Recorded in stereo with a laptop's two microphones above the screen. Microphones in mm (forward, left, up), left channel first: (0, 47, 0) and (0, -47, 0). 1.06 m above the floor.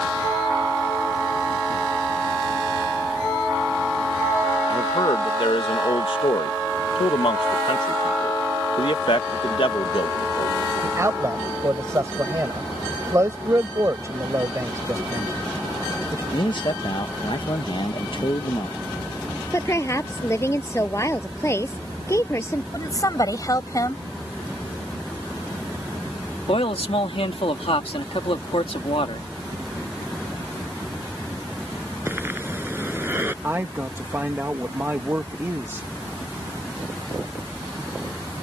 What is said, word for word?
I've heard that there is an old story, told amongst the country people, to the effect that the devil built the boat. The outlet for the Susquehanna flows through a gorge in the low banks just mentioned. If Dean stepped out, rifle in hand, and towed them off. But perhaps living in so wild a place gave her some... Wouldn't somebody help him? Boil a small handful of hops in a couple of quarts of water. I've got to find out what my work is.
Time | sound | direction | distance
4.7 | a man speaking | 60° left (ahead or behind) | ?
10.8 | a man speaking | 30° right (ahead or behind) | ?
16.3 | a man speaking | 55° left (ahead or behind) | ?
19.5 | a woman speaking | 25° left (ahead or behind) | ?
22.7 | a woman speaking | 35° left (ahead or behind) | ?
26.5 | a man speaking | 75° left (ahead or behind) | ?
32.1 | breathing | 20° right (ahead or behind) | ?
33.4 | a man speaking | 25° right (ahead or behind) | ?